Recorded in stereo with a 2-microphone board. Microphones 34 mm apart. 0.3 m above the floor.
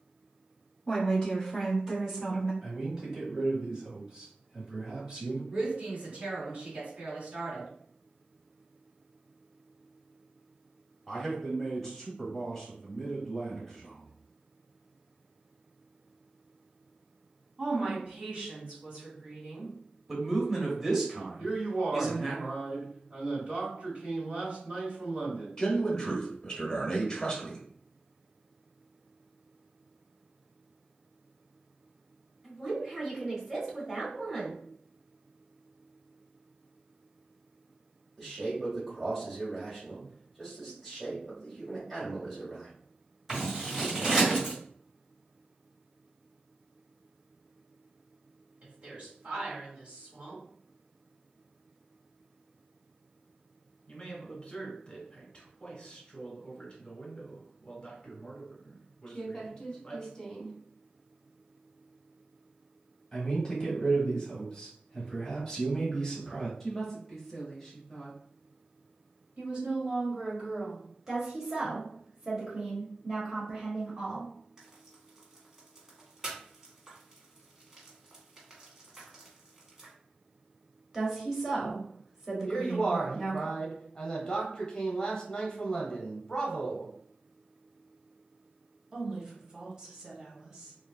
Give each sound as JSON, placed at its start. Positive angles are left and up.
{"t": 0.9, "sound": "a woman speaking", "side_deg": 20, "distance_m": 1.5}
{"t": 2.6, "sound": "a man speaking", "side_deg": -25, "distance_m": 1.7}
{"t": 5.5, "sound": "a woman speaking", "side_deg": -35, "distance_m": 1.8}
{"t": 11.1, "sound": "a man speaking", "side_deg": 15, "distance_m": 1.4}
{"t": 17.6, "sound": "a woman speaking", "side_deg": -40, "distance_m": 1.9}
{"t": 20.1, "sound": "a man speaking", "side_deg": -10, "distance_m": 1.0}
{"t": 21.4, "sound": "a man speaking", "side_deg": -40, "distance_m": 1.8}
{"t": 25.6, "sound": "a man speaking", "side_deg": 20, "distance_m": 0.9}
{"t": 32.4, "sound": "a woman speaking", "side_deg": -10, "distance_m": 1.3}
{"t": 38.2, "sound": "a man speaking", "side_deg": 0, "distance_m": 1.8}
{"t": 43.3, "sound": "scissors", "side_deg": -15, "distance_m": 1.9}
{"t": 48.6, "sound": "a woman speaking", "side_deg": -35, "distance_m": 1.9}
{"t": 53.9, "sound": "a man speaking", "side_deg": 25, "distance_m": 1.3}
{"t": 59.1, "sound": "a woman speaking", "side_deg": 10, "distance_m": 1.4}
{"t": 63.1, "sound": "a man speaking", "side_deg": 20, "distance_m": 1.2}
{"t": 66.6, "sound": "a woman speaking", "side_deg": 10, "distance_m": 1.1}
{"t": 69.4, "sound": "a woman speaking", "side_deg": -35, "distance_m": 1.6}
{"t": 71.1, "sound": "a woman speaking", "side_deg": -15, "distance_m": 1.1}
{"t": 74.6, "sound": "frying", "side_deg": -15, "distance_m": 1.0}
{"t": 80.9, "sound": "a woman speaking", "side_deg": -10, "distance_m": 1.0}
{"t": 82.5, "sound": "a man speaking", "side_deg": 25, "distance_m": 1.2}
{"t": 88.9, "sound": "a woman speaking", "side_deg": -20, "distance_m": 1.2}